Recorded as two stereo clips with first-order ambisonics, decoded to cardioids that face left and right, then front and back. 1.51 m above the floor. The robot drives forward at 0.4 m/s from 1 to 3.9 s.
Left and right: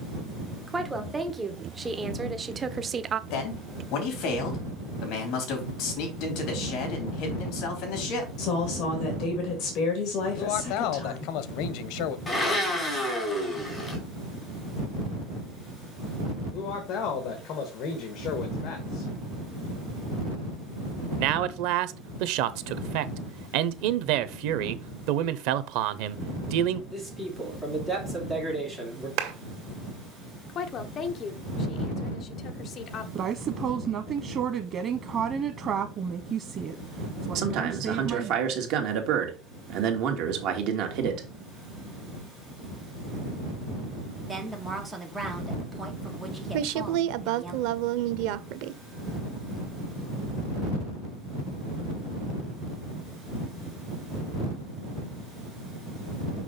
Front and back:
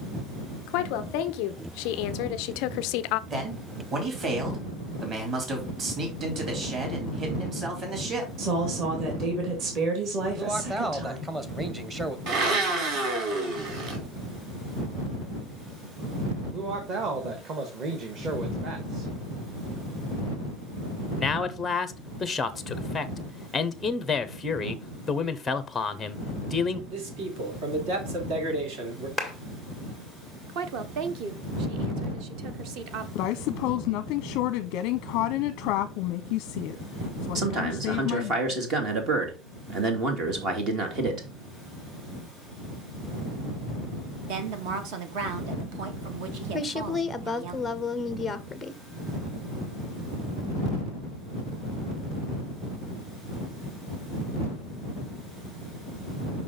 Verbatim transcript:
Quite well, thank you, she answered as she took her seat up. Then, when he failed, the man must have sneaked into the shed and hidden himself in the ship. Saul saw that David had spared his life a second time. What that comes ranging sure. Who art thou that comest ranging sure with bats? Now at last the shots took effect, and in their fury the women fell upon him, dealing this people from the depths of degradation were... Quite well, thank you, she answered as she took her seat up. I suppose nothing short of getting caught in a trap will make you see it. So sometimes a hunter fires his gun at a bird, and then wonders why he did not hit it. Then the marks on the ground at the point from which he had appreciably fallen, above the level of mediocrity.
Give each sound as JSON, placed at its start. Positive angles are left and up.
{"t": 0.7, "sound": "a woman speaking", "azimuth_deg": -10, "distance_m": 1.4}
{"t": 3.3, "sound": "a man speaking", "azimuth_deg": 120, "distance_m": 3.5}
{"t": 8.4, "sound": "a woman speaking", "azimuth_deg": 135, "distance_m": 2.5}
{"t": 10.4, "sound": "a man speaking", "azimuth_deg": 110, "distance_m": 0.9}
{"t": 12.3, "sound": "a blender", "azimuth_deg": 170, "distance_m": 2.0}
{"t": 16.5, "sound": "a man speaking", "azimuth_deg": 135, "distance_m": 1.6}
{"t": 21.2, "sound": "a man speaking", "azimuth_deg": -80, "distance_m": 0.8}
{"t": 26.9, "sound": "a man speaking", "azimuth_deg": -165, "distance_m": 3.0}
{"t": 29.2, "sound": "a clap", "azimuth_deg": -95, "distance_m": 1.9}
{"t": 30.5, "sound": "a woman speaking", "azimuth_deg": 150, "distance_m": 0.9}
{"t": 33.1, "sound": "a woman speaking", "azimuth_deg": -30, "distance_m": 0.5}
{"t": 37.4, "sound": "a man speaking", "azimuth_deg": -125, "distance_m": 2.5}
{"t": 44.3, "sound": "a woman speaking", "azimuth_deg": -170, "distance_m": 1.8}
{"t": 46.5, "sound": "a woman speaking", "azimuth_deg": -80, "distance_m": 0.7}